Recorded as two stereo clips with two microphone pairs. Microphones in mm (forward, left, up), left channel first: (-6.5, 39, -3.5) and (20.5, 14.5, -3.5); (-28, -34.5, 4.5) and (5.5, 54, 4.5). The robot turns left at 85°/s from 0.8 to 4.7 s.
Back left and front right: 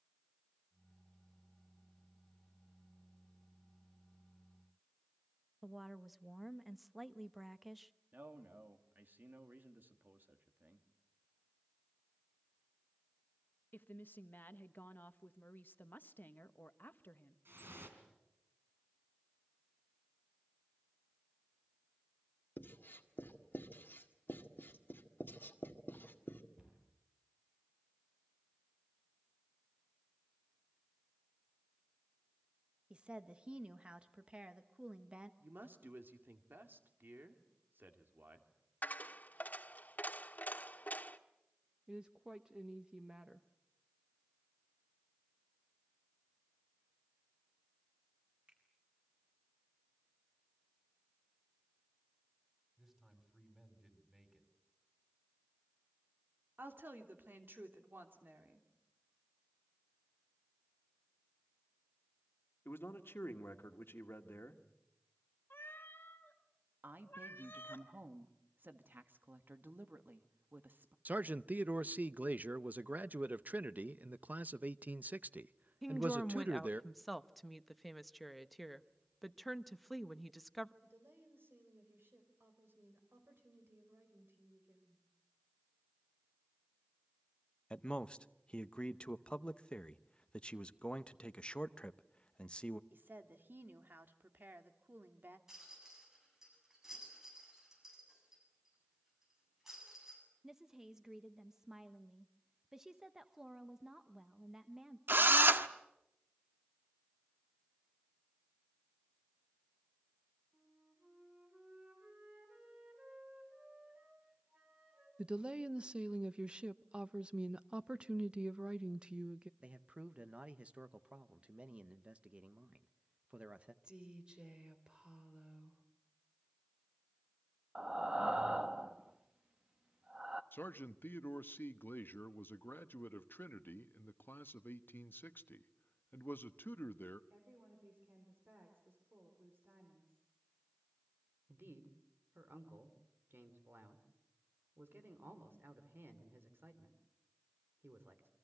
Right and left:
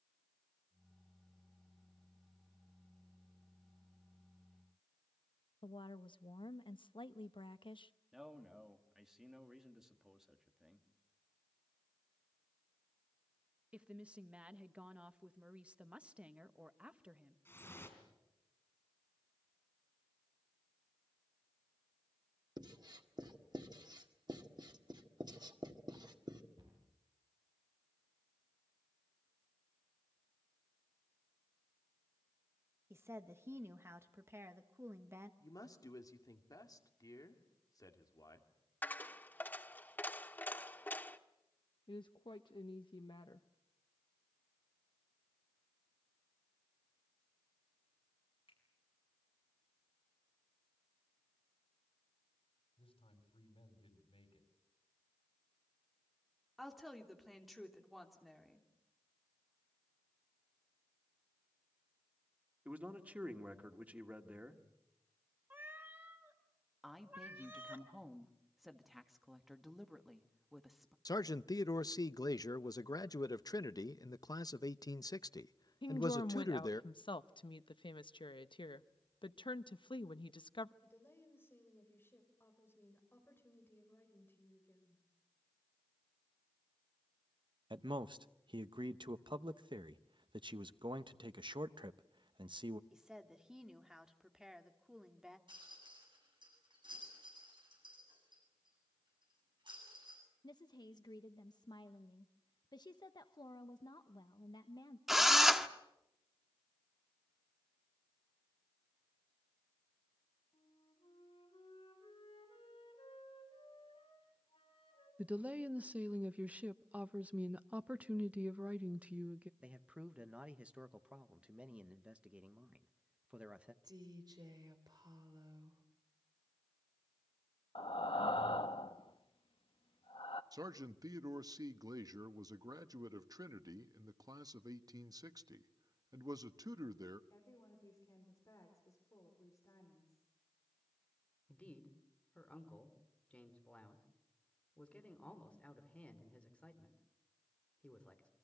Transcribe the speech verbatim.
The water was warm and slightly brackish. No, no, I see no reason to suppose such a thing. If the missing man had gone off with Maurice the Mustanger or after him. He said that he knew how to prepare the cooling band. You must do as you think best, dear, said his wife. It is quite an easy matter. This time three men didn't make it. I'll tell you the plain truth at once, Mary. It was not a cheering record which he read there. I beg you to come home, said the tax collector deliberately, with a sp- Sergeant Theodore C. Glazier was a graduate of Trinity in the class of eighteen sixty, King and was Joram a tutor went out there himself to meet the famous charioteer, but turned to flee when he discovered... A delay in the sailing of your ship offers me an opportunity of writing to you again. At most, he agreed to a public theory that she was going to take a short trip and see what... He said that he knew how to prepare the cooling band. Missus Hayes greeted them smilingly, but she said that Flora was not well and that man... The delay in the sailing of your ship offers me an opportunity of writing to you again. They have proved a knotty historical problem to many in investigating mind, for their authentic... D J Apollo. Sergeant Theodore C. Glazier was a graduate of Trinity in the class of eighteen sixty, and was a tutor there. Every one of these canvas bags was full of loose diamonds. Indeed, her uncle, James Blount, was getting almost out of hand in his excitement. He was like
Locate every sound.
5.6 s a woman speaking: 130° right, 0.9 m
8.1 s a man speaking: 15° right, 2 m
13.7 s a woman speaking: 145° left, 1.1 m
17.4 s dripping: 45° right, 4 m
22.6 s writing: 110° left, 1.8 m
26.6 s a cupboard door: 30° left, 7.5 m
32.9 s a woman speaking: 15° left, 1.3 m
35.4 s a man speaking: 65° right, 2.5 m
38.8 s a dropped coin: straight behind, 1.1 m
41.9 s a woman speaking: 105° right, 0.8 m
48.5 s a finger snap: 90° right, 9.5 m
52.8 s a man speaking: 120° right, 4.5 m
56.6 s a woman speaking: 20° right, 3 m
62.6 s a man speaking: 140° left, 1.7 m
65.5 s a cat meowing: 135° left, 2 m
66.8 s a woman speaking: 20° right, 1.6 m
71.0 s a man speaking: 75° right, 0.6 m
75.8 s a woman speaking: 135° right, 0.8 m
80.8 s a woman speaking: 45° right, 5 m
87.7 s a man speaking: 80° left, 0.9 m
92.9 s a woman speaking: 15° right, 1.8 m
95.5 s a rattle: 35° left, 8 m
100.4 s a woman speaking: 115° right, 1.0 m
105.1 s a drill: 20° right, 1.2 m
110.5 s a flute: 90° right, 7 m
115.2 s a woman speaking: 5° left, 0.6 m
119.6 s a man speaking: 5° right, 0.9 m
123.8 s a woman speaking: 25° left, 3.5 m
127.8 s breathing: 105° right, 1.2 m
130.5 s a man speaking: 115° left, 0.9 m
137.3 s a woman speaking: 60° right, 4 m
141.5 s a man speaking: 35° right, 3 m